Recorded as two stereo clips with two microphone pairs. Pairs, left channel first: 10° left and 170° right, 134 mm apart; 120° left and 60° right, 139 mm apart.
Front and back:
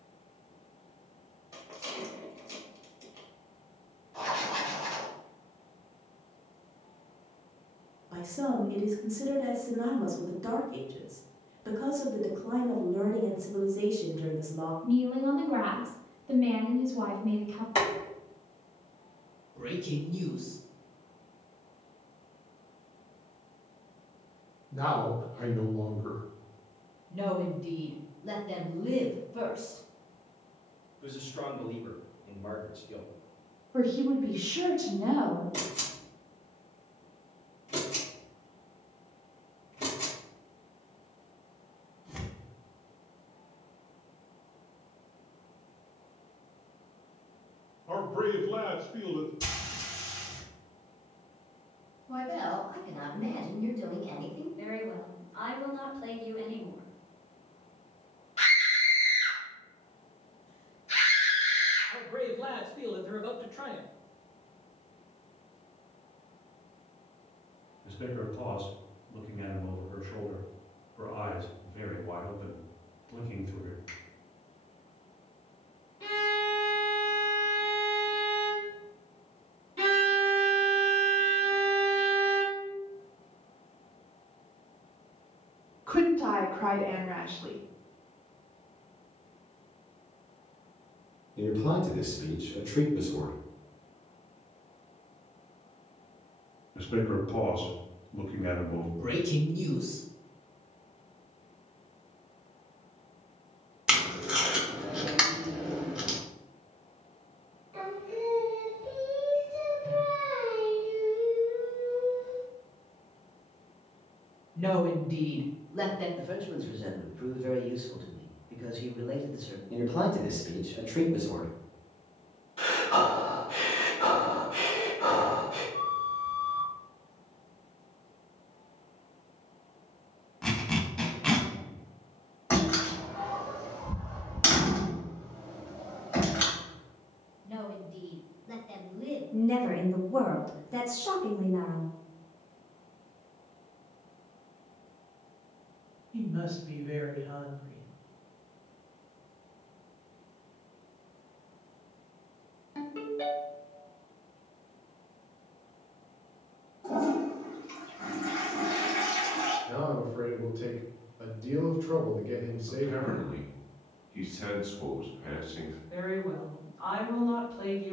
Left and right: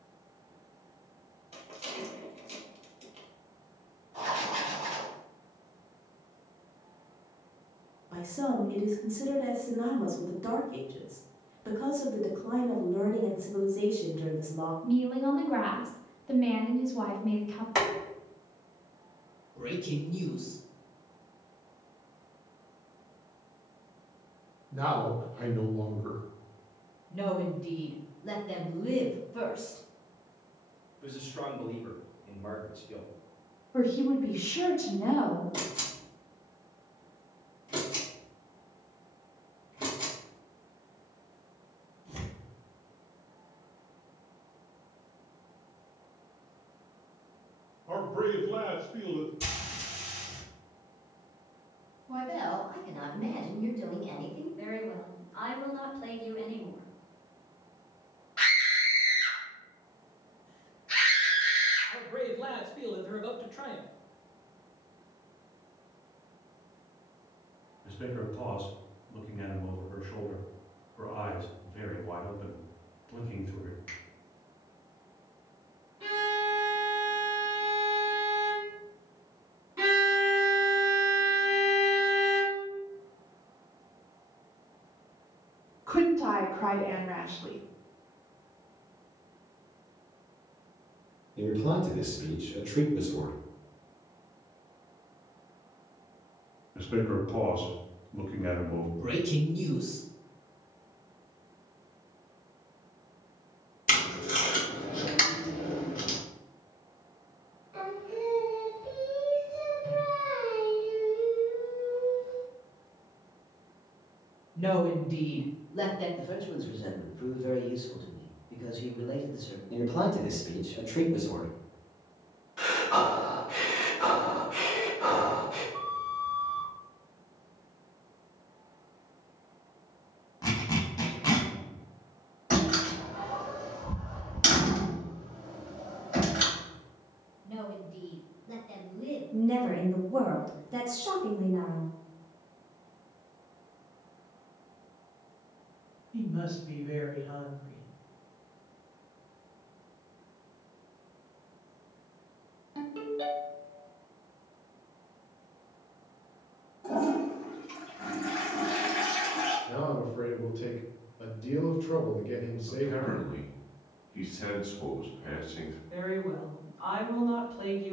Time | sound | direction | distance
1.5 | a rattle | 105° right | 0.8 m
4.1 | writing | 75° right | 1.2 m
8.1 | a woman speaking | 120° right | 0.7 m
14.8 | a woman speaking | 150° right | 0.9 m
17.8 | boiling | 35° left | 1.3 m
19.6 | a man speaking | 95° right | 1.6 m
24.7 | a man speaking | 5° left | 0.7 m
27.1 | a woman speaking | 45° left | 1.6 m
31.0 | a man speaking | 45° left | 0.9 m
33.7 | a woman speaking | 165° left | 0.7 m
35.5 | a camera shutter | 10° right | 1.1 m
42.0 | tearing paper | 85° right | 0.8 m
47.9 | a man speaking | 25° right | 0.7 m
49.4 | frying | 35° right | 1.5 m
52.1 | a woman speaking | 40° right | 1.7 m
54.6 | a woman speaking | 50° left | 1.3 m
58.4 | a scream | 40° left | 1.2 m
61.9 | a man speaking | 35° left | 0.9 m
67.8 | a man speaking | 45° left | 1.6 m
73.9 | a finger snap | 45° left | 1.3 m
76.0 | a violin | 25° right | 1.5 m
79.8 | a violin | 130° right | 1.0 m
85.9 | a woman speaking | 45° right | 0.8 m
91.4 | a man speaking | 50° right | 1.5 m
96.8 | a man speaking | 20° left | 0.8 m
99.0 | a man speaking | 50° right | 1.7 m
103.9 | tape being pulled | 110° left | 0.7 m
107.7 | singing | 115° right | 1.2 m
114.5 | a woman speaking | 90° left | 1.0 m
116.2 | a man speaking | 120° left | 0.8 m
119.7 | a man speaking | 80° left | 0.8 m
122.6 | breathing | 30° left | 1.5 m
125.7 | a flute | 5° left | 0.8 m
130.4 | a zipper | 95° left | 0.5 m
132.5 | a door slam | 60° right | 1.2 m
137.4 | a woman speaking | 70° right | 1.1 m
139.3 | a woman speaking | 30° right | 0.7 m
146.1 | a woman speaking | 100° right | 1.5 m
152.8 | a ringtone | 40° right | 0.6 m
156.8 | a toilet flushing | 35° right | 1.6 m
159.7 | a man speaking | 125° left | 0.9 m
162.7 | a man speaking | 90° left | 1.2 m
165.9 | a woman speaking | 45° right | 1.5 m